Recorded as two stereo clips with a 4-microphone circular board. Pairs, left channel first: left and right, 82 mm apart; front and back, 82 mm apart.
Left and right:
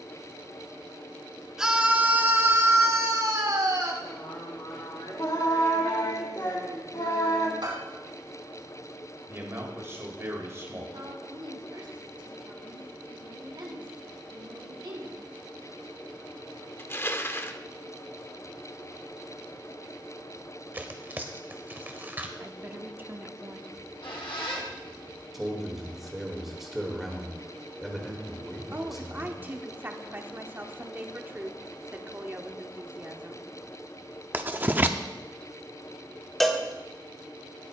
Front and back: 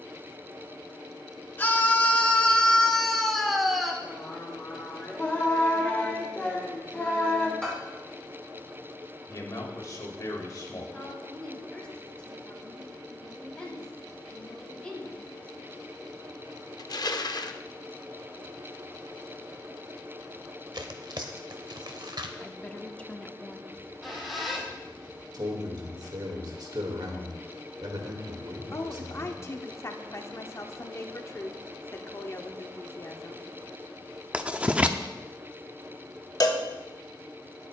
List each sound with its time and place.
1.6 s a scream: 15° right, 1.2 m; by 3.9 s 95° right, 1.9 m
4.0 s singing: 70° left, 2 m
7.6 s a bell: 85° right, 4.5 m
9.3 s a man speaking: 40° right, 2.5 m
10.9 s a woman speaking: 75° right, 4 m
16.8 s crushing: 30° left, 0.6 m
20.7 s tearing paper: 155° right, 1.0 m
22.4 s a woman speaking: 60° right, 0.8 m
23.7 s a squeak: 90° left, 2.5 m
25.3 s a man speaking: 175° right, 2.5 m
28.7 s a woman speaking: 35° right, 1.0 m
34.3 s writing: 125° right, 0.6 m
36.4 s a cowbell: 5° left, 1.0 m